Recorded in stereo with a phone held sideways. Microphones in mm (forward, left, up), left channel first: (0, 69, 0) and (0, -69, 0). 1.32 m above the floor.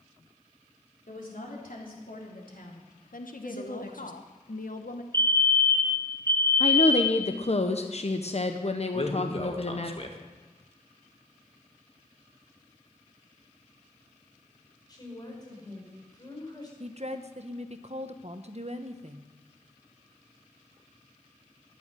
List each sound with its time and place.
1.1 s a woman speaking: 80° left, 4 m
3.1 s a woman speaking: 80° left, 1.0 m
5.1 s a fire alarm: 30° right (ahead or behind), 1.2 m
6.6 s a woman speaking: 50° left (ahead or behind), 0.8 m
8.9 s a man speaking: 45° left (ahead or behind), 1.5 m
14.9 s a woman speaking: 30° left (ahead or behind), 4.5 m
16.8 s a woman speaking: 50° right (ahead or behind), 0.8 m